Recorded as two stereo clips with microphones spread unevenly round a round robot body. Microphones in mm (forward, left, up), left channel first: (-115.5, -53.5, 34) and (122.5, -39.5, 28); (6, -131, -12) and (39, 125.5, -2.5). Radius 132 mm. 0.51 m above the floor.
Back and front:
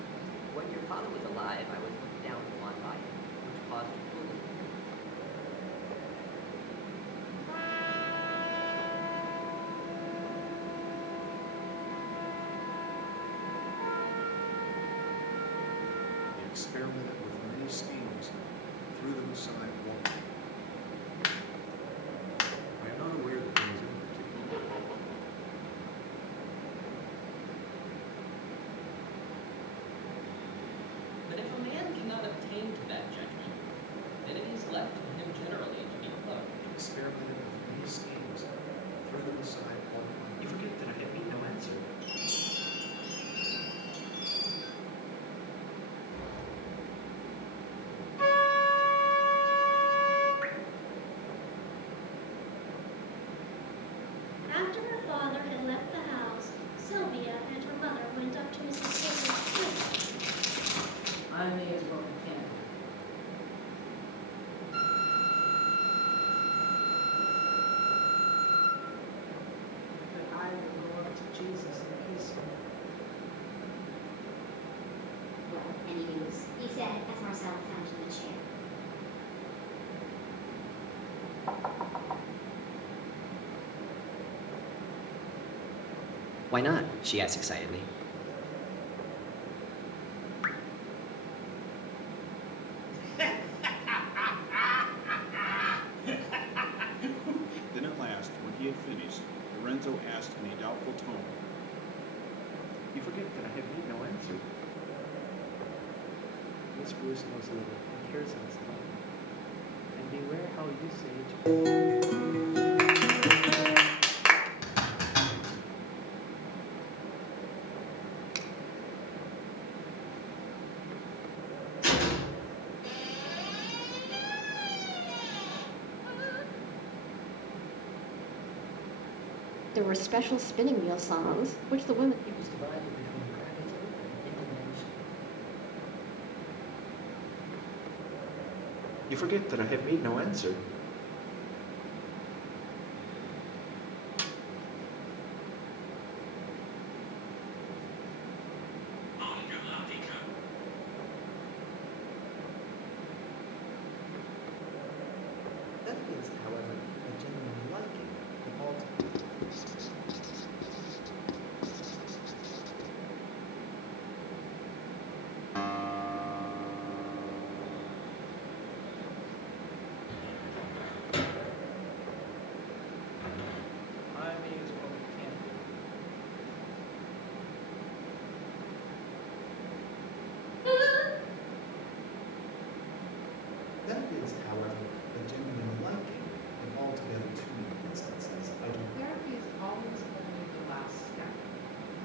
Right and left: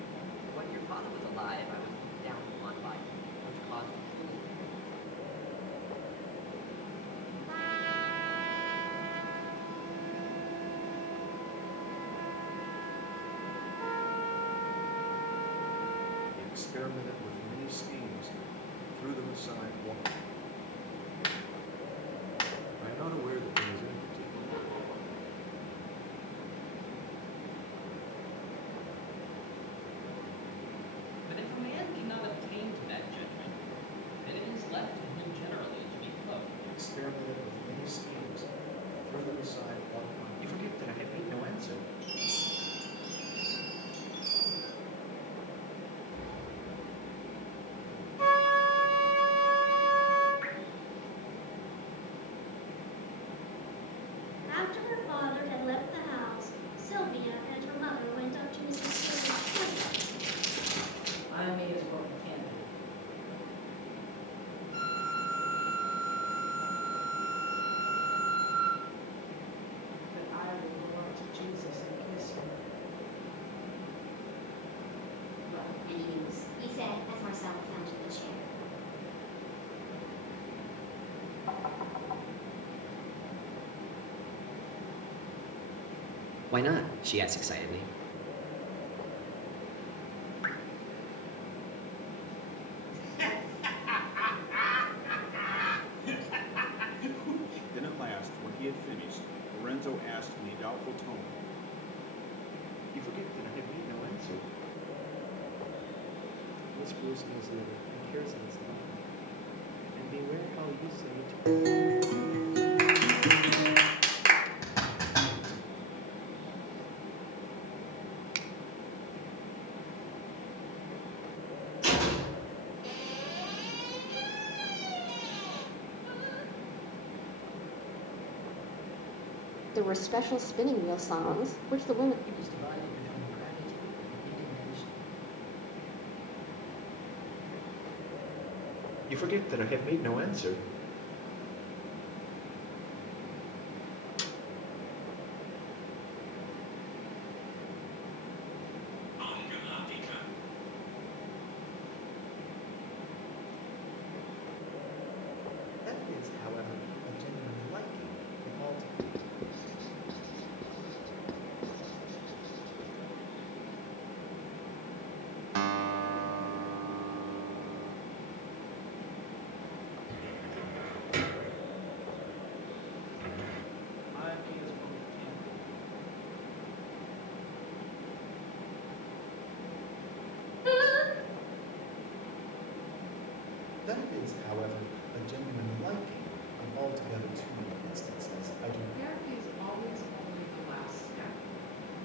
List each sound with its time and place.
0.5 s a man speaking: 90° right, 2.5 m
7.5 s a trumpet: 105° left, 1.0 m
13.8 s a flute: 125° right, 6.5 m
16.4 s a man speaking: 175° right, 1.4 m
20.1 s a clap: 165° right, 0.9 m
22.8 s a man speaking: 5° left, 1.0 m
24.3 s laughter: 85° right, 4.5 m
31.3 s a man speaking: 60° right, 3.5 m
36.6 s a man speaking: 170° right, 2.5 m
40.4 s a man speaking: 170° right, 3 m
42.0 s a chime: 165° right, 5.5 m
46.1 s a sliding door: 150° right, 4 m
48.2 s a flute: 90° right, 6.5 m
50.4 s dripping: 90° right, 3.5 m
54.5 s a woman speaking: 60° right, 4.5 m
58.7 s crumpling: 160° right, 3.5 m
61.3 s a woman speaking: 135° right, 3.5 m
64.7 s a flute: 165° right, 4 m
70.1 s a woman speaking: 140° right, 4 m
75.5 s a woman speaking: 90° right, 6.5 m
81.5 s knocking: 80° right, 0.8 m
86.5 s a man speaking: 90° left, 0.8 m
90.4 s dripping: 170° right, 0.8 m
92.9 s laughter: 90° right, 2.5 m
97.7 s a man speaking: 25° right, 0.8 m
102.9 s a man speaking: 100° right, 1.0 m
106.7 s a man speaking: 95° left, 0.9 m
111.5 s a guitar: 85° left, 1.2 m
112.8 s a clap: 80° left, 1.1 m
114.6 s a zipper: 175° right, 2.5 m
118.3 s a finger snap: 70° left, 0.7 m
121.8 s a door slam: 140° right, 6 m
126.0 s singing: 110° right, 1.2 m
129.8 s a woman speaking: 30° right, 0.9 m
132.2 s a man speaking: 95° right, 2.5 m
139.1 s a man speaking: 60° right, 1.4 m
144.2 s a snare drum: 75° right, 0.7 m
149.2 s whispering: 135° right, 4 m
155.8 s a man speaking: 60° right, 1.8 m
159.0 s writing: straight behind, 0.5 m
165.6 s a guitar: 100° left, 0.5 m
170.1 s a cupboard door: 125° left, 0.9 m
174.1 s a woman speaking: 90° right, 2.5 m
180.6 s singing: 115° right, 5.5 m
183.9 s a man speaking: 135° left, 2.5 m
188.9 s a woman speaking: 105° right, 6 m